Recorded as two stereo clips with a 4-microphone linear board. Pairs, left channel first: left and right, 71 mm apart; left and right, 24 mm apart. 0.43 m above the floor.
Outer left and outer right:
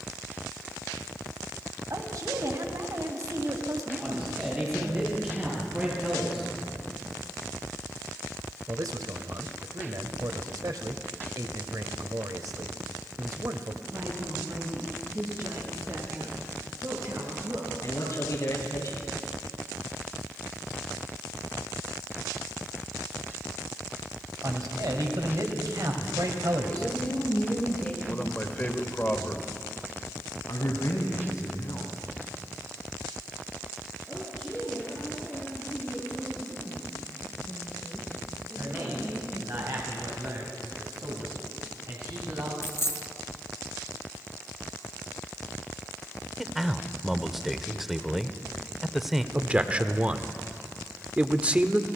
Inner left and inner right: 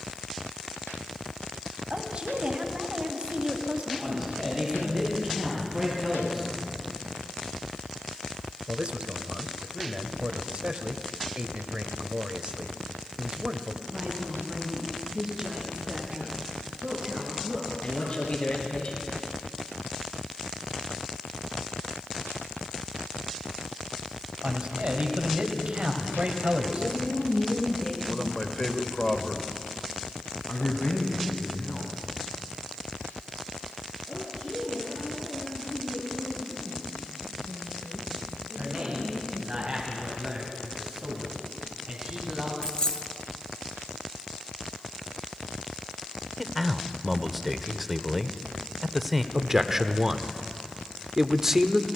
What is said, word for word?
Oh, Julia, how glad I am to see you at close range. Anything that can. Great colors. While this was going on, the three men, Porthos especially, ate and drank gloriously. It was wonderful. I don't know. His giant stature. Don't tell us, look. And what shall be their education? On his head, he put a knitted cap with bright colors. One of my favorite proverbs. I will bring you to your help. Her name is not happy with learn, but sober, and she belongs. Ow, mumbled Stacy sleepily. At the same objection one. It would seem that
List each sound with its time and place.
1.9 s a woman speaking: 55° right (ahead or behind), 3 m
4.0 s a man speaking: 20° right (ahead or behind), 8.5 m
8.7 s a man speaking: 60° right (ahead or behind), 1.4 m
13.9 s a woman speaking: 50° right (ahead or behind), 6 m
17.8 s a man speaking: 50° left (ahead or behind), 6 m
24.4 s a man speaking: 60° right (ahead or behind), 2.5 m
26.7 s a woman speaking: 15° left (ahead or behind), 7.5 m
28.0 s a man speaking: 25° left (ahead or behind), 1.6 m
30.5 s a man speaking: 55° left (ahead or behind), 3.5 m
34.1 s a woman speaking: centre (ahead or behind), 6 m
38.6 s a man speaking: 55° right (ahead or behind), 3.5 m
42.6 s a dropped coin: 45° left (ahead or behind), 0.8 m
46.4 s a man speaking: 5° right (ahead or behind), 1.0 m
49.3 s a man speaking: 20° right (ahead or behind), 0.9 m